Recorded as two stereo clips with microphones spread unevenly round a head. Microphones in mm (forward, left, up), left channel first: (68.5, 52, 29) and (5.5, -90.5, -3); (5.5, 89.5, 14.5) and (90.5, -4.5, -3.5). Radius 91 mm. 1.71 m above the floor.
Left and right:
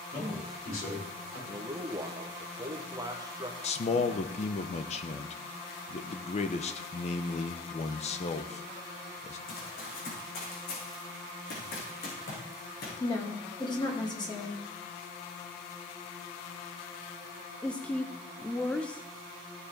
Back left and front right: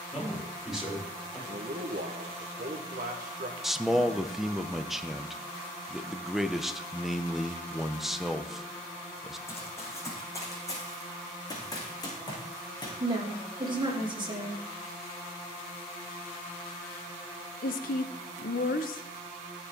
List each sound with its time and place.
0.1 s a man speaking: 40° left, 7 m
1.5 s a man speaking: 45° right, 1.3 m
3.6 s a man speaking: 45° left, 0.9 m
9.5 s running footsteps: 70° left, 4.5 m; by 12.9 s 80° left, 6 m
13.0 s a woman speaking: 5° left, 3 m
17.6 s a woman speaking: 150° left, 0.8 m